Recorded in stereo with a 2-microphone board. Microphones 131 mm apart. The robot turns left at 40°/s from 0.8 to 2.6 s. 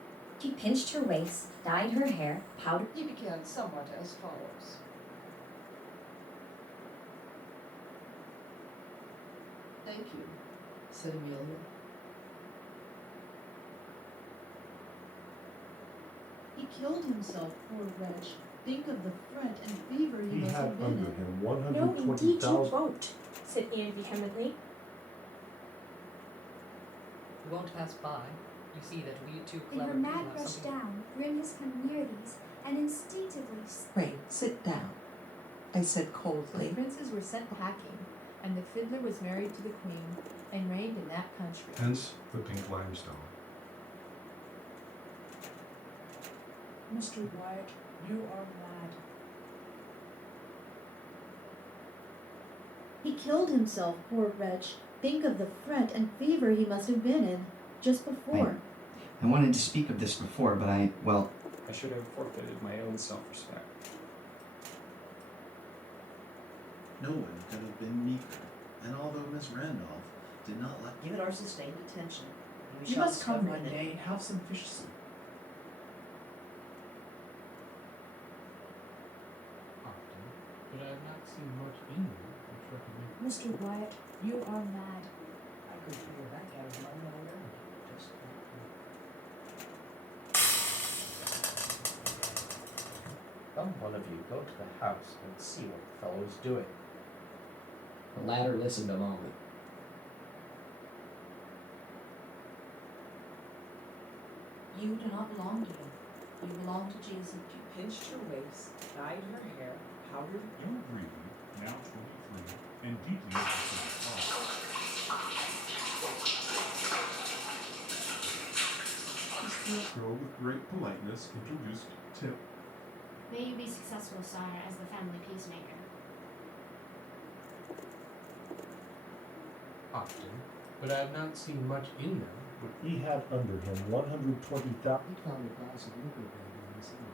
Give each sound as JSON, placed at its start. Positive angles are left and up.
{"t": 0.4, "sound": "a woman speaking", "azimuth_deg": 180, "distance_m": 1.5}
{"t": 2.9, "sound": "a woman speaking", "side_deg": 30, "distance_m": 1.4}
{"t": 9.8, "sound": "a woman speaking", "side_deg": 45, "distance_m": 2.0}
{"t": 16.6, "sound": "a woman speaking", "side_deg": -30, "distance_m": 1.8}
{"t": 20.3, "sound": "a man speaking", "side_deg": 15, "distance_m": 1.7}
{"t": 21.7, "sound": "a woman speaking", "side_deg": -25, "distance_m": 1.0}
{"t": 27.4, "sound": "a man speaking", "side_deg": -5, "distance_m": 1.2}
{"t": 29.7, "sound": "a woman speaking", "side_deg": 20, "distance_m": 0.9}
{"t": 34.0, "sound": "a woman speaking", "side_deg": 30, "distance_m": 1.1}
{"t": 36.5, "sound": "a woman speaking", "side_deg": 20, "distance_m": 0.9}
{"t": 41.8, "sound": "a man speaking", "side_deg": -5, "distance_m": 1.7}
{"t": 46.9, "sound": "a woman speaking", "side_deg": 15, "distance_m": 1.3}
{"t": 53.0, "sound": "a woman speaking", "side_deg": -15, "distance_m": 1.0}
{"t": 58.3, "sound": "a man speaking", "side_deg": -50, "distance_m": 1.9}
{"t": 61.6, "sound": "a man speaking", "side_deg": 20, "distance_m": 0.9}
{"t": 67.0, "sound": "a man speaking", "side_deg": 20, "distance_m": 1.9}
{"t": 71.0, "sound": "a man speaking", "side_deg": -15, "distance_m": 1.5}
{"t": 72.9, "sound": "a woman speaking", "side_deg": -20, "distance_m": 1.6}
{"t": 79.8, "sound": "a man speaking", "side_deg": 55, "distance_m": 2.5}
{"t": 83.2, "sound": "a woman speaking", "side_deg": 20, "distance_m": 1.0}
{"t": 85.7, "sound": "a man speaking", "side_deg": -25, "distance_m": 2.0}
{"t": 90.3, "sound": "frying", "side_deg": 15, "distance_m": 0.6}
{"t": 93.6, "sound": "a man speaking", "side_deg": 20, "distance_m": 1.4}
{"t": 98.2, "sound": "a man speaking", "side_deg": 40, "distance_m": 1.2}
{"t": 104.7, "sound": "a woman speaking", "side_deg": 35, "distance_m": 1.8}
{"t": 107.5, "sound": "a woman speaking", "side_deg": 5, "distance_m": 1.3}
{"t": 110.6, "sound": "a man speaking", "side_deg": 35, "distance_m": 2.5}
{"t": 113.3, "sound": "dripping", "side_deg": 5, "distance_m": 0.7}
{"t": 119.4, "sound": "a man speaking", "side_deg": 25, "distance_m": 1.7}
{"t": 123.3, "sound": "a woman speaking", "side_deg": 65, "distance_m": 2.5}
{"t": 129.9, "sound": "a man speaking", "side_deg": 25, "distance_m": 1.3}
{"t": 132.8, "sound": "a man speaking", "side_deg": 70, "distance_m": 2.5}
{"t": 135.1, "sound": "a man speaking", "side_deg": -45, "distance_m": 1.9}